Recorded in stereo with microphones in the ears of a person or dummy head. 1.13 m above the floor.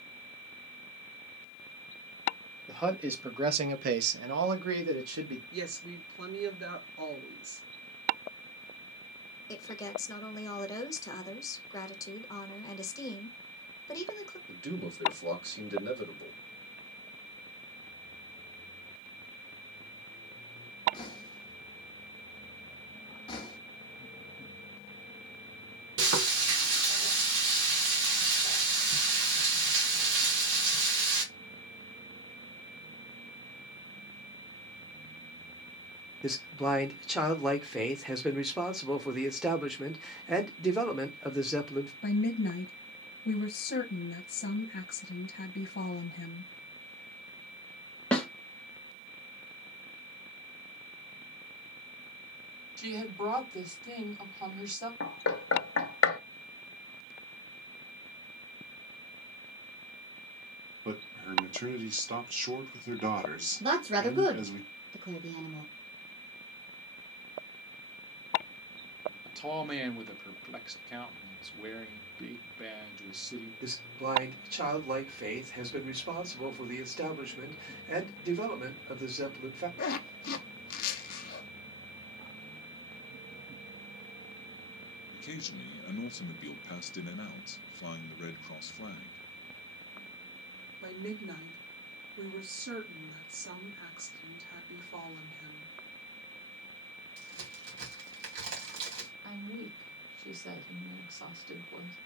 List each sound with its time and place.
2.7 s a man speaking: 10° right (ahead or behind), 1.3 m; by 5.4 s 65° right (ahead or behind), 1.5 m
5.5 s a woman speaking: 75° right (ahead or behind), 1.8 m
9.5 s a woman speaking: 10° left (ahead or behind), 1.3 m
14.5 s a man speaking: 70° right (ahead or behind), 2 m
20.9 s knocking: 15° left (ahead or behind), 1.0 m
26.0 s frying: 85° right, 2.0 m
36.2 s a man speaking: centre (ahead or behind), 0.9 m
42.0 s a woman speaking: 55° left (ahead or behind), 0.8 m
48.1 s a snare drum: 5° right (ahead or behind), 1.0 m
52.8 s a woman speaking: 30° right (ahead or behind), 2.5 m
55.0 s knocking: 65° left (ahead or behind), 0.9 m
60.9 s a man speaking: 30° right (ahead or behind), 1.3 m
63.6 s a woman speaking: 40° right (ahead or behind), 1.1 m
69.2 s a man speaking: 10° right (ahead or behind), 1.1 m
73.6 s a man speaking: 40° right (ahead or behind), 1.9 m
79.8 s a zipper: 40° left (ahead or behind), 0.8 m
85.1 s a man speaking: 55° left (ahead or behind), 0.8 m
90.8 s a woman speaking: 75° right (ahead or behind), 2 m
97.2 s a crack: 75° right (ahead or behind), 3 m
99.2 s a woman speaking: 85° right, 2.5 m